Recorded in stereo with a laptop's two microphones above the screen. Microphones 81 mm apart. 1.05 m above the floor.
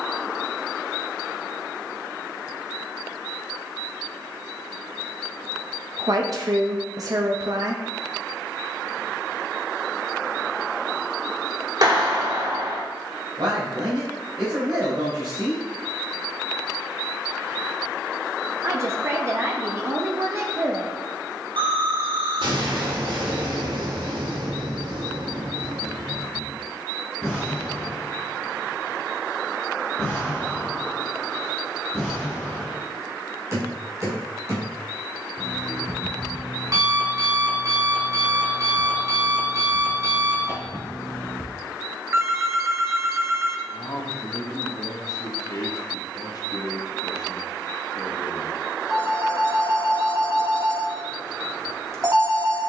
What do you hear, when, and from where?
6.0 s a woman speaking: 50° right (ahead or behind), 1.1 m
11.8 s a clap: 55° right (ahead or behind), 1.9 m
13.4 s a man speaking: 55° right (ahead or behind), 4.5 m
18.6 s a woman speaking: 35° right (ahead or behind), 1.4 m
21.6 s an explosion: 75° right (ahead or behind), 2 m
27.2 s an explosion: 5° left (ahead or behind), 5.5 m
33.5 s knocking: 35° right (ahead or behind), 5 m
35.4 s an alarm clock: 40° right (ahead or behind), 4.5 m
42.1 s a phone ringing: 35° right (ahead or behind), 1.2 m
43.7 s a man speaking: 50° left (ahead or behind), 1.6 m
48.9 s a phone ringing: 40° right (ahead or behind), 3.5 m